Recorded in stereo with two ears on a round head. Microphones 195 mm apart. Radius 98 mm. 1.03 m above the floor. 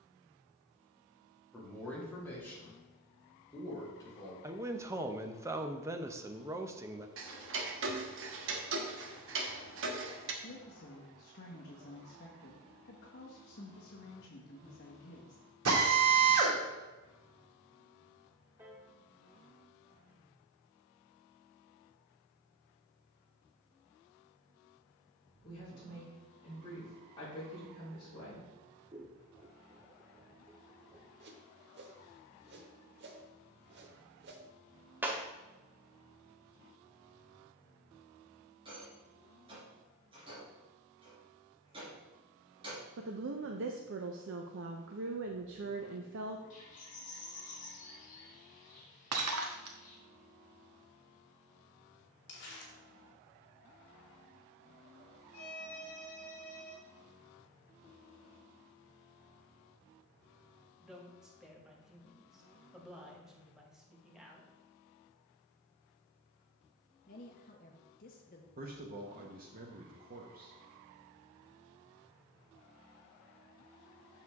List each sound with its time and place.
1.5 s a man speaking: 5° left (ahead or behind), 2.5 m; by 4.3 s 15° left (ahead or behind), 3.5 m
4.4 s a man speaking: 15° right (ahead or behind), 0.6 m
7.2 s ticking: 60° right (ahead or behind), 1.0 m
10.4 s a woman speaking: 50° left (ahead or behind), 1.3 m
15.7 s a drill: 85° right, 2.5 m
18.6 s a piano: 10° right (ahead or behind), 1.3 m
25.4 s a woman speaking: 25° left (ahead or behind), 3.5 m
28.9 s scissors: 25° right (ahead or behind), 0.7 m
31.2 s a whoosh: 55° right (ahead or behind), 1.0 m
35.0 s breaking glass: 10° right (ahead or behind), 0.9 m
38.6 s a rattle: 25° right (ahead or behind), 2.5 m
43.0 s a woman speaking: 60° right (ahead or behind), 0.6 m
46.5 s a bird: 40° left (ahead or behind), 2 m
49.1 s breaking glass: 85° right, 1.2 m
52.3 s crumpling: 55° left (ahead or behind), 2 m
55.3 s a violin: 65° left (ahead or behind), 2 m
60.8 s a woman speaking: 5° right (ahead or behind), 1.5 m
67.1 s a woman speaking: 40° left (ahead or behind), 0.8 m
68.6 s a man speaking: 40° right (ahead or behind), 0.9 m